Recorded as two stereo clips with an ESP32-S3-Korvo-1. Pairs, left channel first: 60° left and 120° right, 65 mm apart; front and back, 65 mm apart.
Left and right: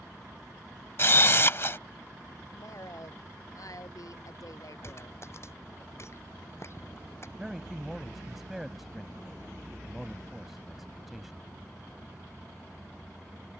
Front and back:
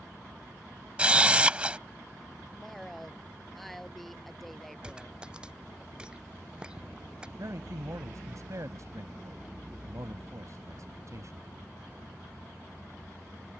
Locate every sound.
1.0 s a camera shutter: 110° left
2.5 s a woman speaking: 90° left
4.8 s a pop: 105° left
7.4 s a man speaking: 155° left